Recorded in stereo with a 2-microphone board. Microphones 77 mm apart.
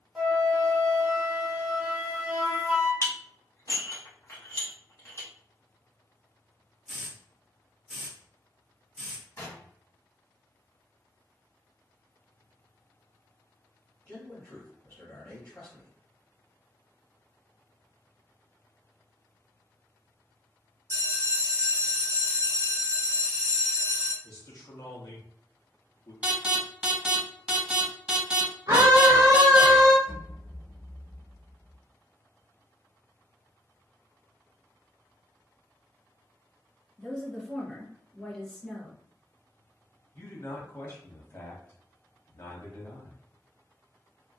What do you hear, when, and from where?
0.1 s a flute: 10° right (ahead or behind), 1.2 m
3.0 s dishes clattering: 40° left (ahead or behind), 0.8 m
6.9 s a hiss: 10° right (ahead or behind), 1.2 m
9.4 s knocking: 35° left (ahead or behind), 1.8 m
14.1 s a man speaking: 30° left (ahead or behind), 1.6 m
20.9 s a bell: 40° left (ahead or behind), 1.8 m
24.2 s a man speaking: 45° left (ahead or behind), 0.8 m
26.2 s an alarm: 10° right (ahead or behind), 1.1 m
28.7 s a scream: 55° right (ahead or behind), 0.5 m
30.1 s an explosion: 15° right (ahead or behind), 1.0 m
37.0 s a woman speaking: 5° left (ahead or behind), 0.7 m
40.1 s a man speaking: 30° left (ahead or behind), 0.7 m